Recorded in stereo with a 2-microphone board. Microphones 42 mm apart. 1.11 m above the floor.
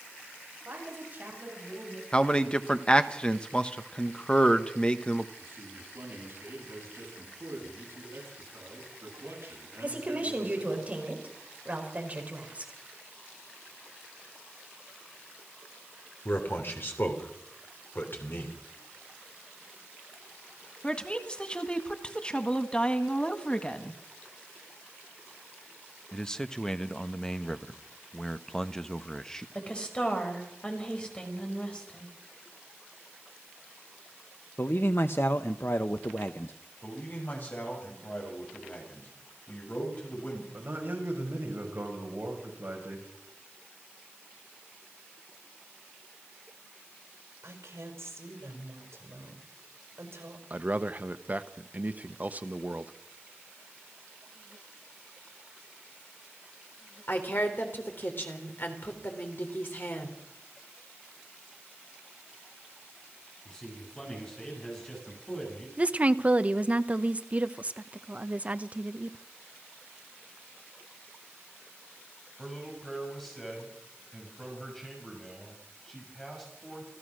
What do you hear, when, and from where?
0.7 s a woman speaking: 40° right (ahead or behind), 7.5 m; by 2.0 s 30° right (ahead or behind), 9 m
2.1 s a man speaking: 25° left (ahead or behind), 1.3 m
5.4 s a man speaking: 55° right (ahead or behind), 10 m
9.8 s a woman speaking: 30° right (ahead or behind), 5 m
16.2 s a man speaking: 55° left (ahead or behind), 3 m
20.8 s a woman speaking: 20° left (ahead or behind), 1.7 m
26.1 s a man speaking: 15° left (ahead or behind), 1.0 m
29.6 s a woman speaking: 25° left (ahead or behind), 4.5 m
34.6 s a man speaking: 55° left (ahead or behind), 0.8 m
36.8 s a man speaking: 45° left (ahead or behind), 8 m
40.5 s a man speaking: 45° right (ahead or behind), 6.5 m
47.4 s a woman speaking: 75° right (ahead or behind), 5.5 m
50.5 s a man speaking: 40° right (ahead or behind), 1.0 m
57.1 s a woman speaking: 50° left (ahead or behind), 3.5 m
63.5 s a man speaking: 20° left (ahead or behind), 8.5 m
65.8 s a woman speaking: 30° right (ahead or behind), 0.9 m
72.4 s a man speaking: 10° left (ahead or behind), 6.5 m